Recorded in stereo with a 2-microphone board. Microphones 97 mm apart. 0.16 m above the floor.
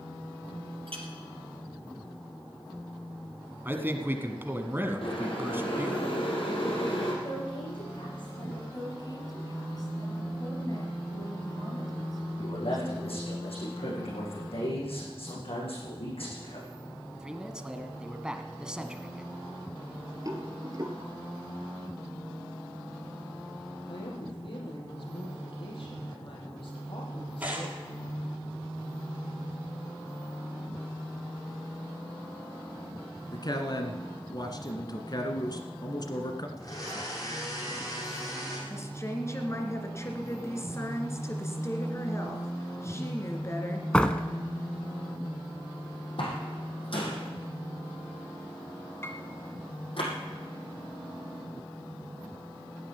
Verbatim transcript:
I think we can pull him around if we persevere. We were left in this state as we purgatory for days, sometimes for weeks to come. Three minutes later, they were back at the center again. Catalan watched him until Cato was almost overcome. A stranger might have attributed these signs to the state of her health. She knew better.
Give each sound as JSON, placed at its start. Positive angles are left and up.
{"t": 0.9, "sound": "a clink", "side_deg": -70, "distance_m": 3.0}
{"t": 3.6, "sound": "a man speaking", "side_deg": -20, "distance_m": 1.4}
{"t": 5.0, "sound": "boiling", "side_deg": 75, "distance_m": 5.5}
{"t": 7.2, "sound": "a woman speaking", "side_deg": 60, "distance_m": 6.0}
{"t": 8.7, "sound": "a woman speaking", "side_deg": 45, "distance_m": 4.5}
{"t": 12.4, "sound": "a man speaking", "side_deg": 80, "distance_m": 8.0}
{"t": 17.1, "sound": "a man speaking", "side_deg": -10, "distance_m": 1.1}
{"t": 20.2, "sound": "a rattle", "side_deg": -40, "distance_m": 2.0}
{"t": 23.9, "sound": "a woman speaking", "side_deg": 60, "distance_m": 5.5}
{"t": 27.4, "sound": "tearing paper", "side_deg": -15, "distance_m": 4.0}
{"t": 33.3, "sound": "a man speaking", "side_deg": 45, "distance_m": 1.6}
{"t": 36.6, "sound": "a blender", "side_deg": 40, "distance_m": 4.5}
{"t": 38.7, "sound": "a woman speaking", "side_deg": 30, "distance_m": 2.0}
{"t": 43.9, "sound": "a door slam", "side_deg": 10, "distance_m": 0.8}
{"t": 46.2, "sound": "a door slam", "side_deg": 65, "distance_m": 3.5}
{"t": 49.0, "sound": "a piano", "side_deg": 25, "distance_m": 1.2}